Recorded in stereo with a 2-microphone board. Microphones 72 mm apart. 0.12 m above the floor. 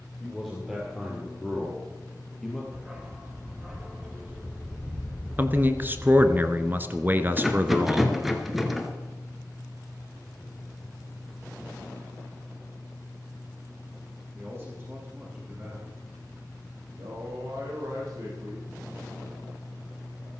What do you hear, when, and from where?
0.2 s a man speaking: 5° right (ahead or behind), 4.5 m; by 2.6 s centre (ahead or behind), 3 m
2.7 s a dog barking: 15° right (ahead or behind), 2 m
5.4 s a man speaking: 25° right (ahead or behind), 1.3 m
7.4 s a rattle: centre (ahead or behind), 1.9 m
14.3 s a man speaking: 30° right (ahead or behind), 9 m
16.9 s a man speaking: 60° right (ahead or behind), 6.5 m